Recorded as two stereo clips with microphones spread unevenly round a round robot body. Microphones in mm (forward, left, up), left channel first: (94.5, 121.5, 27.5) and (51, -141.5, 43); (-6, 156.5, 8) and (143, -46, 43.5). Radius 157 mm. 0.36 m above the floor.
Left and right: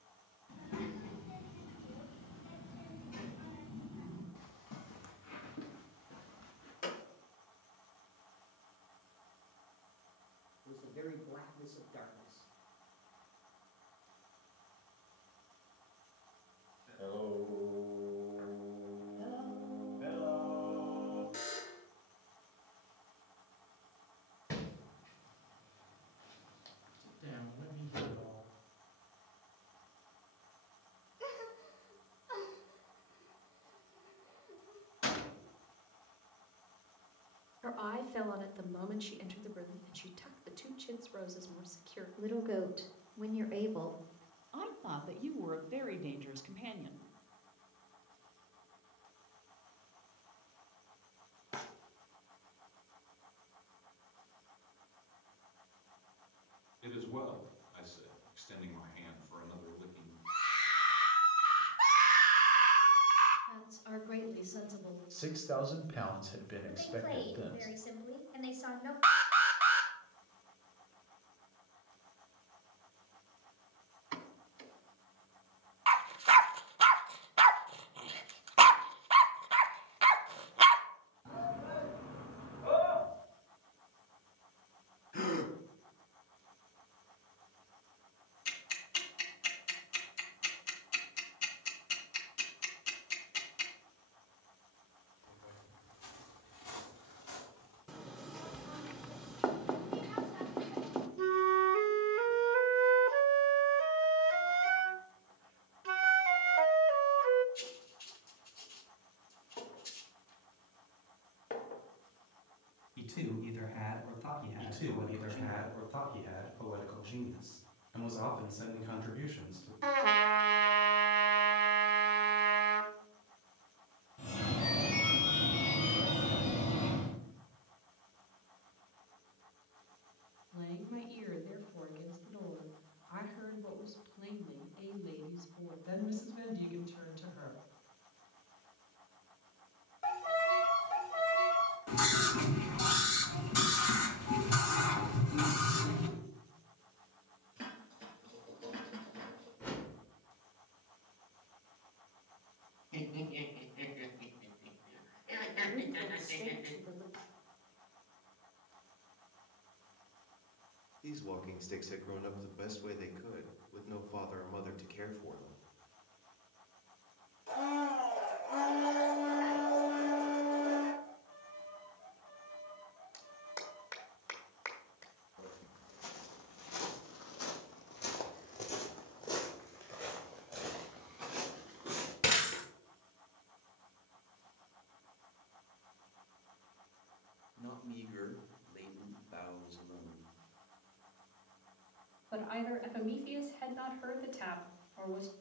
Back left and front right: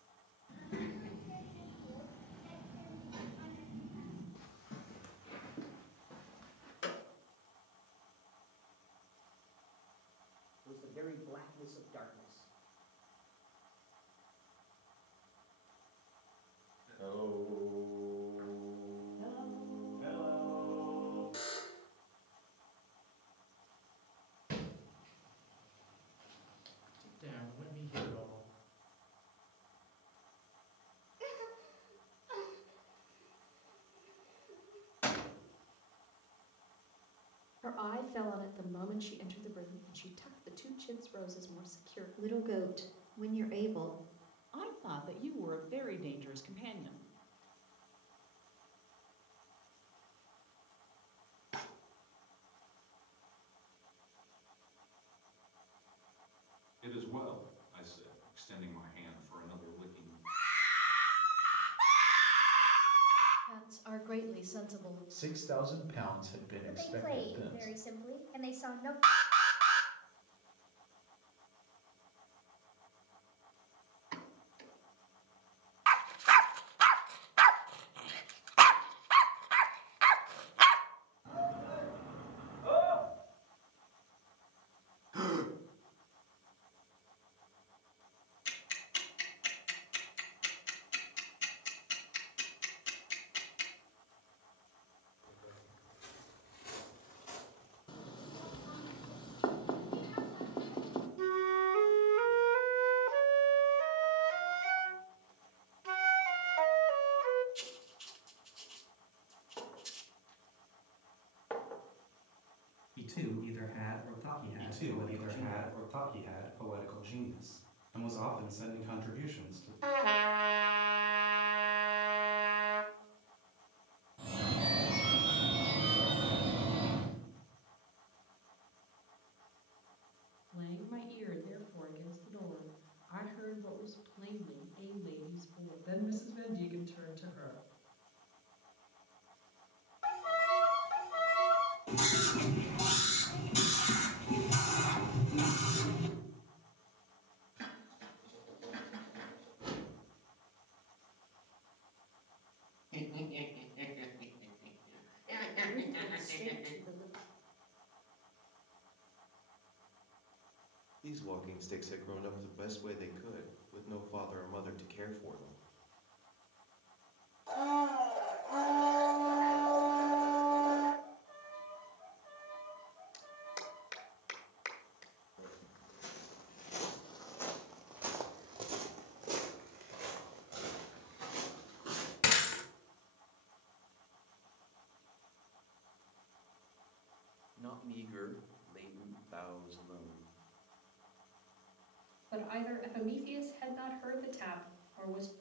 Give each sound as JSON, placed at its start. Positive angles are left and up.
{"t": 0.5, "sound": "a child speaking", "azimuth_deg": 85, "distance_m": 1.4}
{"t": 4.3, "sound": "footsteps", "azimuth_deg": 120, "distance_m": 0.8}
{"t": 6.8, "sound": "a gunshot", "azimuth_deg": 130, "distance_m": 0.8}
{"t": 10.7, "sound": "a man speaking", "azimuth_deg": 35, "distance_m": 1.8}
{"t": 16.9, "sound": "singing", "azimuth_deg": -5, "distance_m": 3.5}
{"t": 21.3, "sound": "a buzzer", "azimuth_deg": 100, "distance_m": 0.9}
{"t": 24.5, "sound": "a whoosh", "azimuth_deg": 5, "distance_m": 3.0}
{"t": 27.0, "sound": "a man speaking", "azimuth_deg": 40, "distance_m": 3.5}
{"t": 31.2, "sound": "a gasp", "azimuth_deg": 10, "distance_m": 2.0}
{"t": 35.0, "sound": "a gunshot", "azimuth_deg": 50, "distance_m": 2.0}
{"t": 37.6, "sound": "a woman speaking", "azimuth_deg": 165, "distance_m": 1.0}
{"t": 42.2, "sound": "a woman speaking", "azimuth_deg": -15, "distance_m": 1.0}
{"t": 44.5, "sound": "a woman speaking", "azimuth_deg": -100, "distance_m": 0.8}
{"t": 51.5, "sound": "a drawer", "azimuth_deg": -25, "distance_m": 2.5}
{"t": 56.8, "sound": "a man speaking", "azimuth_deg": 15, "distance_m": 4.0}
{"t": 60.2, "sound": "a scream", "azimuth_deg": 85, "distance_m": 1.4}
{"t": 61.8, "sound": "a scream", "azimuth_deg": -105, "distance_m": 1.1}
{"t": 63.5, "sound": "a woman speaking", "azimuth_deg": 40, "distance_m": 2.0}
{"t": 65.1, "sound": "a man speaking", "azimuth_deg": -5, "distance_m": 1.6}
{"t": 66.7, "sound": "a woman speaking", "azimuth_deg": 50, "distance_m": 2.0}
{"t": 69.0, "sound": "an alarm", "azimuth_deg": -15, "distance_m": 1.5}
{"t": 74.1, "sound": "a pop", "azimuth_deg": -100, "distance_m": 0.8}
{"t": 75.9, "sound": "a dog barking", "azimuth_deg": -30, "distance_m": 0.6}
{"t": 81.2, "sound": "a shout", "azimuth_deg": 0, "distance_m": 3.5}
{"t": 85.1, "sound": "a gasp", "azimuth_deg": 20, "distance_m": 1.1}
{"t": 88.5, "sound": "ticking", "azimuth_deg": 95, "distance_m": 1.4}
{"t": 95.2, "sound": "footsteps", "azimuth_deg": 90, "distance_m": 3.0}
{"t": 97.9, "sound": "knocking", "azimuth_deg": 165, "distance_m": 0.6}
{"t": 101.2, "sound": "a flute", "azimuth_deg": -55, "distance_m": 0.5}
{"t": 107.5, "sound": "writing", "azimuth_deg": 40, "distance_m": 1.4}
{"t": 109.6, "sound": "a clink", "azimuth_deg": 55, "distance_m": 1.0}
{"t": 113.0, "sound": "a man speaking", "azimuth_deg": 100, "distance_m": 3.5}
{"t": 114.6, "sound": "a man speaking", "azimuth_deg": 10, "distance_m": 3.0}
{"t": 119.8, "sound": "a trumpet", "azimuth_deg": -125, "distance_m": 0.8}
{"t": 124.2, "sound": "a phone ringing", "azimuth_deg": 20, "distance_m": 1.9}
{"t": 130.5, "sound": "a woman speaking", "azimuth_deg": 100, "distance_m": 1.6}
{"t": 135.8, "sound": "a woman speaking", "azimuth_deg": 85, "distance_m": 2.5}
{"t": 140.0, "sound": "a violin", "azimuth_deg": 135, "distance_m": 1.2}
{"t": 141.9, "sound": "a scream", "azimuth_deg": 70, "distance_m": 2.0}
{"t": 147.6, "sound": "dishes clattering", "azimuth_deg": -15, "distance_m": 4.5}
{"t": 149.6, "sound": "a whoosh", "azimuth_deg": 10, "distance_m": 1.3}
{"t": 152.9, "sound": "laughter", "azimuth_deg": 55, "distance_m": 3.0}
{"t": 155.7, "sound": "a woman speaking", "azimuth_deg": -15, "distance_m": 1.5}
{"t": 157.1, "sound": "a drawer", "azimuth_deg": 20, "distance_m": 2.5}
{"t": 161.0, "sound": "a man speaking", "azimuth_deg": 95, "distance_m": 1.4}
{"t": 167.5, "sound": "a blender", "azimuth_deg": 20, "distance_m": 4.5}
{"t": 171.0, "sound": "a violin", "azimuth_deg": 5, "distance_m": 5.0}
{"t": 173.1, "sound": "a clap", "azimuth_deg": 150, "distance_m": 1.4}
{"t": 175.4, "sound": "footsteps", "azimuth_deg": 90, "distance_m": 1.7}
{"t": 182.2, "sound": "breaking glass", "azimuth_deg": 150, "distance_m": 1.0}
{"t": 187.6, "sound": "a man speaking", "azimuth_deg": 35, "distance_m": 1.6}
{"t": 192.3, "sound": "a woman speaking", "azimuth_deg": 0, "distance_m": 3.0}